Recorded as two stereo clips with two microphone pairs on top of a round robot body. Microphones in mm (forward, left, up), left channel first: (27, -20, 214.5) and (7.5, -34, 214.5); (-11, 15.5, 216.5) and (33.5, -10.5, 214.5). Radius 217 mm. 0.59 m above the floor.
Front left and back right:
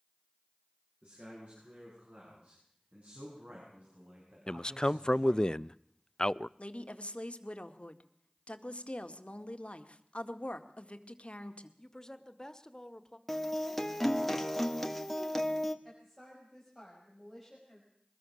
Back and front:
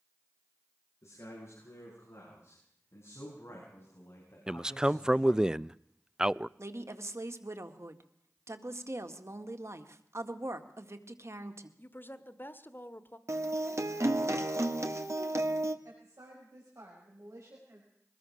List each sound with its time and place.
1.0 s a man speaking: 175° right, 9.5 m; by 5.5 s 160° right, 4 m
4.5 s a man speaking: 30° left, 0.7 m
6.6 s a woman speaking: straight ahead, 2 m
11.8 s a woman speaking: 100° left, 1.6 m
13.3 s a guitar: 50° right, 2 m
15.8 s a woman speaking: 55° right, 5.5 m